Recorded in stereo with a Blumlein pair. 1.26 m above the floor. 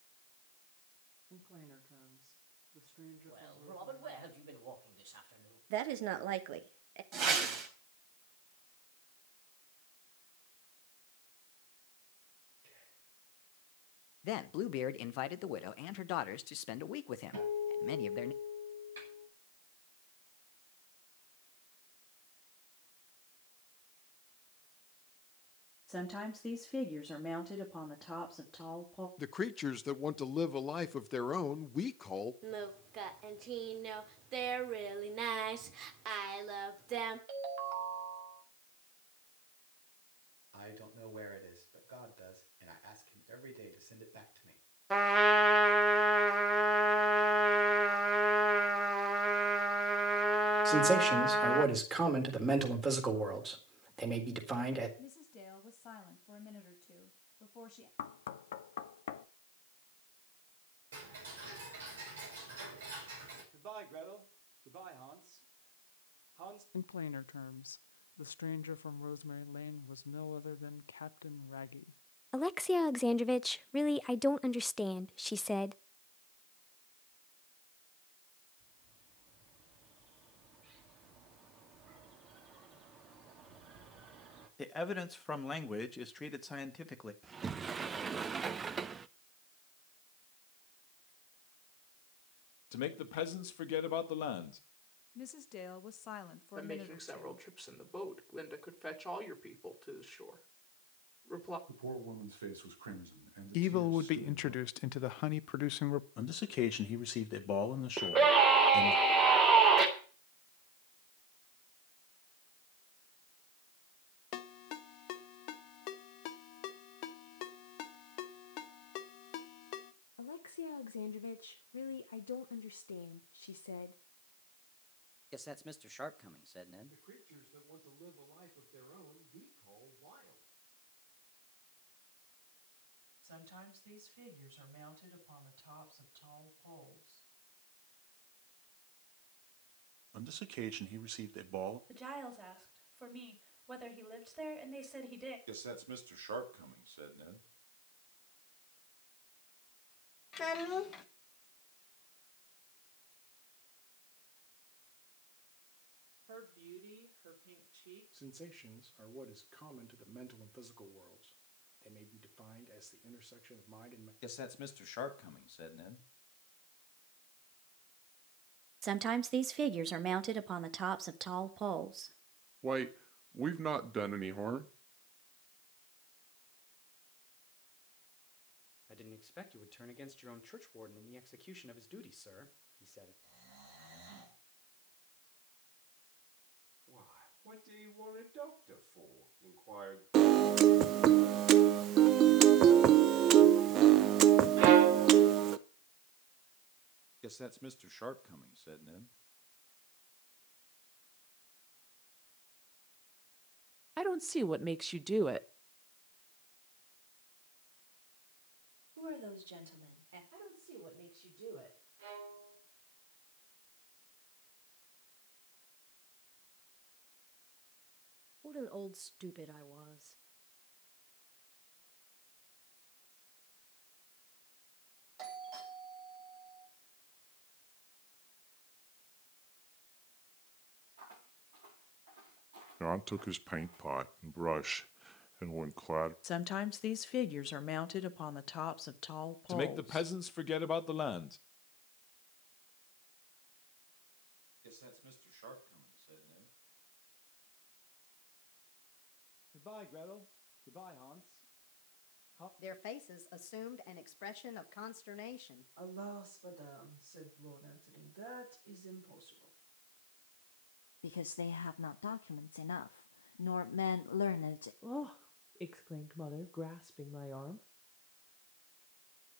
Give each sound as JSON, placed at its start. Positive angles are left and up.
{"t": 1.3, "sound": "a woman speaking", "azimuth_deg": -20, "distance_m": 3.5}
{"t": 3.3, "sound": "a man speaking", "azimuth_deg": -55, "distance_m": 5.5}
{"t": 5.7, "sound": "a woman speaking", "azimuth_deg": -45, "distance_m": 1.3}
{"t": 7.1, "sound": "a whoosh", "azimuth_deg": -35, "distance_m": 4.0}
{"t": 12.6, "sound": "whispering", "azimuth_deg": -55, "distance_m": 5.0}
{"t": 14.2, "sound": "a man speaking", "azimuth_deg": 45, "distance_m": 0.9}
{"t": 17.3, "sound": "a guitar", "azimuth_deg": -65, "distance_m": 7.0}
{"t": 19.0, "sound": "a snare drum", "azimuth_deg": -70, "distance_m": 6.5}
{"t": 25.9, "sound": "a woman speaking", "azimuth_deg": 0, "distance_m": 2.5}
{"t": 29.2, "sound": "a man speaking", "azimuth_deg": 20, "distance_m": 0.9}
{"t": 32.4, "sound": "singing", "azimuth_deg": -35, "distance_m": 1.8}
{"t": 37.3, "sound": "a ringtone", "azimuth_deg": -50, "distance_m": 1.9}
{"t": 40.5, "sound": "a man speaking", "azimuth_deg": -65, "distance_m": 4.5}
{"t": 44.9, "sound": "a trumpet", "azimuth_deg": -5, "distance_m": 1.9}
{"t": 50.6, "sound": "a man speaking", "azimuth_deg": -20, "distance_m": 4.0}
{"t": 55.0, "sound": "a woman speaking", "azimuth_deg": 30, "distance_m": 2.0}
{"t": 58.0, "sound": "knocking", "azimuth_deg": 60, "distance_m": 0.7}
{"t": 60.9, "sound": "ticking", "azimuth_deg": -65, "distance_m": 5.5}
{"t": 63.5, "sound": "a man speaking", "azimuth_deg": -45, "distance_m": 3.0}
{"t": 66.7, "sound": "a woman speaking", "azimuth_deg": 70, "distance_m": 0.5}
{"t": 72.3, "sound": "a woman speaking", "azimuth_deg": 5, "distance_m": 0.5}
{"t": 78.6, "sound": "a bird", "azimuth_deg": -30, "distance_m": 2.5}
{"t": 84.6, "sound": "a man speaking", "azimuth_deg": 10, "distance_m": 1.4}
{"t": 87.2, "sound": "a sliding door", "azimuth_deg": -15, "distance_m": 0.6}
{"t": 92.7, "sound": "a man speaking", "azimuth_deg": 50, "distance_m": 1.3}
{"t": 95.2, "sound": "a woman speaking", "azimuth_deg": 35, "distance_m": 1.3}
{"t": 96.5, "sound": "a woman speaking", "azimuth_deg": 0, "distance_m": 3.0}
{"t": 101.7, "sound": "a man speaking", "azimuth_deg": -70, "distance_m": 4.0}
{"t": 103.5, "sound": "a man speaking", "azimuth_deg": 40, "distance_m": 0.7}
{"t": 106.2, "sound": "a man speaking", "azimuth_deg": 35, "distance_m": 1.1}
{"t": 108.0, "sound": "a scream", "azimuth_deg": -25, "distance_m": 3.5}
{"t": 114.3, "sound": "a ringtone", "azimuth_deg": 40, "distance_m": 1.0}
{"t": 120.2, "sound": "a woman speaking", "azimuth_deg": 70, "distance_m": 1.0}
{"t": 125.3, "sound": "a man speaking", "azimuth_deg": 0, "distance_m": 1.2}
{"t": 126.9, "sound": "a man speaking", "azimuth_deg": -55, "distance_m": 4.5}
{"t": 133.2, "sound": "a woman speaking", "azimuth_deg": -65, "distance_m": 7.0}
{"t": 140.1, "sound": "a man speaking", "azimuth_deg": -45, "distance_m": 1.4}
{"t": 141.9, "sound": "a woman speaking", "azimuth_deg": -10, "distance_m": 5.0}
{"t": 145.5, "sound": "a man speaking", "azimuth_deg": -65, "distance_m": 2.5}
{"t": 150.3, "sound": "a child speaking", "azimuth_deg": 25, "distance_m": 1.3}
{"t": 156.3, "sound": "a woman speaking", "azimuth_deg": -55, "distance_m": 3.5}
{"t": 158.1, "sound": "a man speaking", "azimuth_deg": -20, "distance_m": 2.5}
{"t": 164.2, "sound": "a man speaking", "azimuth_deg": 45, "distance_m": 1.9}
{"t": 168.8, "sound": "a woman speaking", "azimuth_deg": -25, "distance_m": 1.3}
{"t": 172.6, "sound": "a man speaking", "azimuth_deg": -20, "distance_m": 1.3}
{"t": 178.9, "sound": "a man speaking", "azimuth_deg": 15, "distance_m": 2.0}
{"t": 183.2, "sound": "snoring", "azimuth_deg": -55, "distance_m": 5.5}
{"t": 186.9, "sound": "a man speaking", "azimuth_deg": -40, "distance_m": 5.0}
{"t": 190.1, "sound": "a piano", "azimuth_deg": -35, "distance_m": 0.9}
{"t": 194.6, "sound": "a violin", "azimuth_deg": -50, "distance_m": 1.5}
{"t": 197.2, "sound": "a man speaking", "azimuth_deg": -5, "distance_m": 1.0}
{"t": 204.0, "sound": "a woman speaking", "azimuth_deg": -5, "distance_m": 0.7}
{"t": 209.0, "sound": "a woman speaking", "azimuth_deg": -70, "distance_m": 4.5}
{"t": 210.3, "sound": "a woman speaking", "azimuth_deg": -60, "distance_m": 5.0}
{"t": 212.0, "sound": "a violin", "azimuth_deg": -65, "distance_m": 2.5}
{"t": 218.4, "sound": "a woman speaking", "azimuth_deg": -15, "distance_m": 1.0}
{"t": 225.2, "sound": "a doorbell", "azimuth_deg": -40, "distance_m": 5.0}
{"t": 231.0, "sound": "footsteps", "azimuth_deg": -70, "distance_m": 7.0}
{"t": 232.8, "sound": "a man speaking", "azimuth_deg": -10, "distance_m": 0.8}
{"t": 236.2, "sound": "a woman speaking", "azimuth_deg": 35, "distance_m": 1.1}
{"t": 239.5, "sound": "a man speaking", "azimuth_deg": 20, "distance_m": 1.0}
{"t": 244.6, "sound": "a man speaking", "azimuth_deg": -65, "distance_m": 6.0}
{"t": 249.5, "sound": "a man speaking", "azimuth_deg": 20, "distance_m": 1.4}
{"t": 252.6, "sound": "a woman speaking", "azimuth_deg": 50, "distance_m": 1.2}
{"t": 255.8, "sound": "a woman speaking", "azimuth_deg": -65, "distance_m": 6.0}
{"t": 261.0, "sound": "a woman speaking", "azimuth_deg": 70, "distance_m": 0.6}
{"t": 264.8, "sound": "a woman speaking", "azimuth_deg": 10, "distance_m": 1.2}